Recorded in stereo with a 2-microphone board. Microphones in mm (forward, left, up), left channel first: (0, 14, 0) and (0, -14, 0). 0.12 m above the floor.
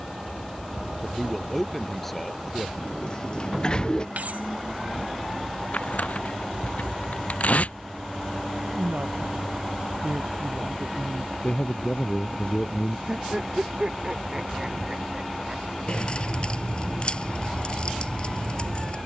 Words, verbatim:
But he will open himself if they have a governor of Vietnam.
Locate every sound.
1.0 s a man speaking: 10° left (ahead or behind)
2.8 s a sliding door: 30° left (ahead or behind)
4.2 s cutlery clinking: 65° right (ahead or behind)
5.7 s tearing paper: 55° left (ahead or behind)
8.8 s a woman speaking: 75° right (ahead or behind)
11.4 s a man speaking: 55° left (ahead or behind)
13.1 s laughter: 25° right (ahead or behind)
15.9 s keys jangling: 40° left (ahead or behind)